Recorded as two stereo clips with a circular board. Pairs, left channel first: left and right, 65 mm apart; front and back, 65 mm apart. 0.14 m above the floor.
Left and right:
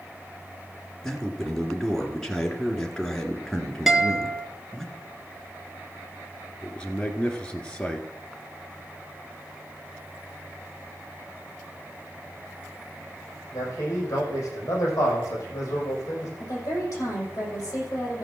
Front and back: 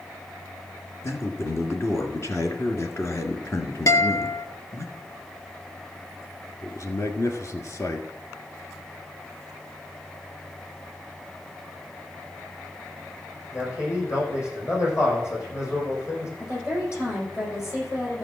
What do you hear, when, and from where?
1.0 s a man speaking: 10° left, 1.8 m
3.9 s a guitar: 5° right, 0.6 m
6.6 s a man speaking: 20° left, 1.6 m
13.5 s a man speaking: 45° left, 7 m
16.4 s a woman speaking: 45° left, 6.5 m